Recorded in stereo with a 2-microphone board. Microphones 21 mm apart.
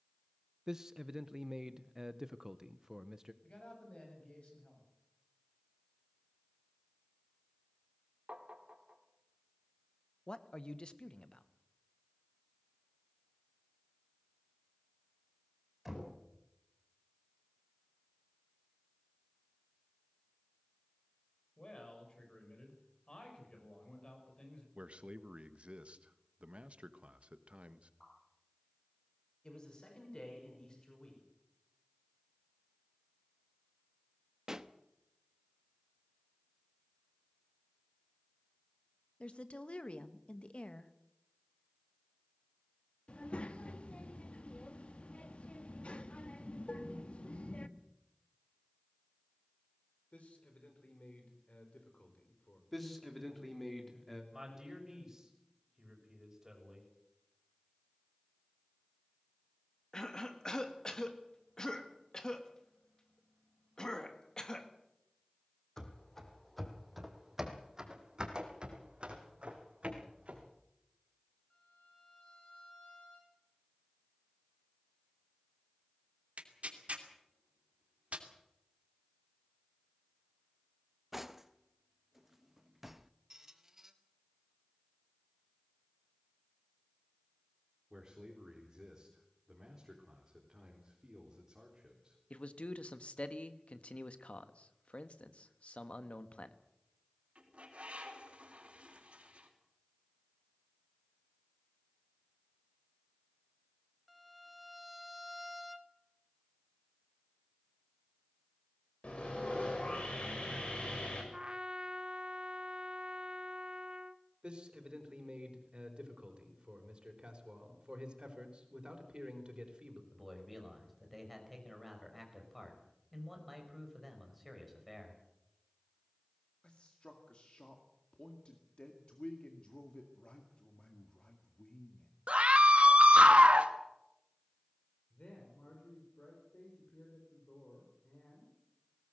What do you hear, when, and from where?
0.7 s a man speaking: 20° right (ahead or behind), 0.8 m
3.4 s a man speaking: 55° left (ahead or behind), 8 m
8.3 s tapping: 65° right (ahead or behind), 2.5 m
10.3 s a man speaking: 40° left (ahead or behind), 1.3 m
15.8 s knocking: 5° right (ahead or behind), 9 m
21.6 s a man speaking: 45° left (ahead or behind), 6 m
24.8 s a man speaking: 60° right (ahead or behind), 1.3 m
28.0 s a pop: 20° left (ahead or behind), 8.5 m
29.4 s a man speaking: 35° left (ahead or behind), 5.5 m
34.5 s a pop: 30° right (ahead or behind), 0.9 m
39.2 s a woman speaking: 60° left (ahead or behind), 1.4 m
43.1 s a child speaking: 65° left (ahead or behind), 1.4 m
46.7 s dishes clattering: 60° left (ahead or behind), 1.4 m
50.1 s a man speaking: 80° left, 5 m
52.7 s a man speaking: 10° left (ahead or behind), 3.5 m
54.3 s a man speaking: 20° right (ahead or behind), 7 m
59.9 s a cough: 35° left (ahead or behind), 2.5 m
65.8 s running footsteps: 20° left (ahead or behind), 2.5 m; by 70.5 s 70° right (ahead or behind), 4.5 m
71.5 s a violin: 45° left (ahead or behind), 9 m
76.4 s tearing paper: 80° right, 2.5 m
81.1 s cutlery clinking: 10° right (ahead or behind), 0.7 m
83.3 s a squeak: 20° right (ahead or behind), 1.7 m
87.9 s a man speaking: 20° right (ahead or behind), 4 m
92.3 s a man speaking: 65° left (ahead or behind), 1.3 m
97.3 s a bird: 70° right (ahead or behind), 4.5 m
104.1 s a violin: 5° right (ahead or behind), 0.9 m
109.0 s sawing: 65° left (ahead or behind), 6.5 m
111.3 s a trumpet: 40° right (ahead or behind), 0.9 m
114.4 s a man speaking: 50° right (ahead or behind), 4 m
120.1 s a man speaking: centre (ahead or behind), 5.5 m
126.6 s a man speaking: 50° left (ahead or behind), 2 m
132.3 s a scream: 65° right (ahead or behind), 2.0 m
135.1 s a man speaking: 85° left, 5.5 m